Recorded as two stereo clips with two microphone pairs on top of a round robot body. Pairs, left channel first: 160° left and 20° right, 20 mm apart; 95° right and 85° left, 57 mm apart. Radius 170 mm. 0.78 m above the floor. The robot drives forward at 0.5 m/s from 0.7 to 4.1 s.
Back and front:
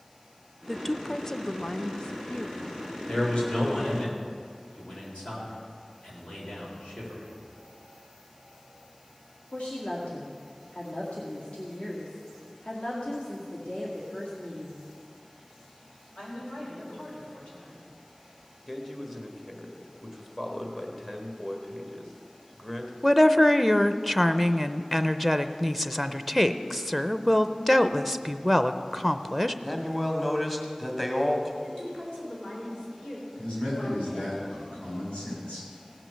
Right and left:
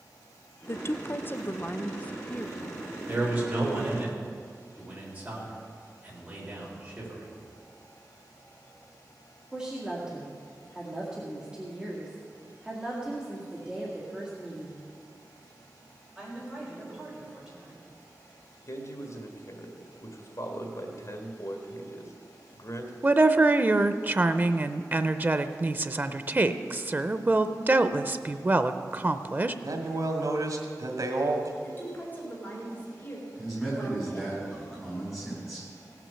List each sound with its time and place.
0.7 s a woman speaking: 100° right, 0.6 m; by 2.6 s 160° right, 1.1 m
3.1 s a man speaking: 145° left, 3.5 m; by 7.3 s 150° left, 4 m
9.5 s a woman speaking: 165° left, 2 m
16.1 s a woman speaking: 165° left, 5 m
18.7 s a man speaking: 120° right, 1.9 m
23.0 s a woman speaking: 80° left, 0.7 m
29.6 s a man speaking: 90° left, 2 m
31.6 s a woman speaking: 155° right, 4.5 m
33.4 s a man speaking: 175° left, 6 m